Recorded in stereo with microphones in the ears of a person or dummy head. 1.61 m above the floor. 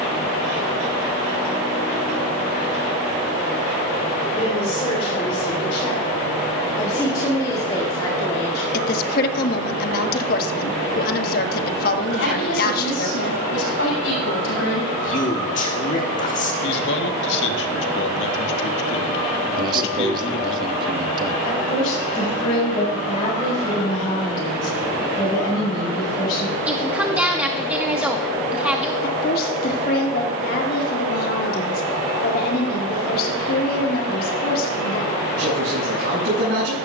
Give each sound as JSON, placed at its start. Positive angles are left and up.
{"t": 4.3, "sound": "a woman speaking", "side_deg": 35, "distance_m": 3.0}
{"t": 6.8, "sound": "a woman speaking", "side_deg": 25, "distance_m": 2.0}
{"t": 8.7, "sound": "a woman speaking", "side_deg": 55, "distance_m": 1.2}
{"t": 12.1, "sound": "a woman speaking", "side_deg": 70, "distance_m": 6.5}
{"t": 14.9, "sound": "a man speaking", "side_deg": 40, "distance_m": 1.7}
{"t": 16.6, "sound": "a man speaking", "side_deg": 65, "distance_m": 1.6}
{"t": 19.6, "sound": "a man speaking", "side_deg": -25, "distance_m": 1.0}
{"t": 21.4, "sound": "a woman speaking", "side_deg": 30, "distance_m": 7.0}
{"t": 26.6, "sound": "a woman speaking", "side_deg": -5, "distance_m": 1.8}
{"t": 29.0, "sound": "a woman speaking", "side_deg": 50, "distance_m": 1.8}
{"t": 35.4, "sound": "a man speaking", "side_deg": -55, "distance_m": 6.5}